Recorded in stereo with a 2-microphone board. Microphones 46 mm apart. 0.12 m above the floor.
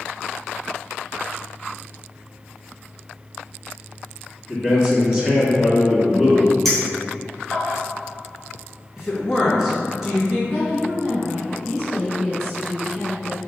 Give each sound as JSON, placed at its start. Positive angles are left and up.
{"t": 4.5, "sound": "a man speaking", "side_deg": -10, "distance_m": 1.7}
{"t": 6.7, "sound": "a clink", "side_deg": 5, "distance_m": 1.7}
{"t": 9.0, "sound": "a woman speaking", "side_deg": -10, "distance_m": 1.4}
{"t": 10.5, "sound": "a woman speaking", "side_deg": 5, "distance_m": 1.7}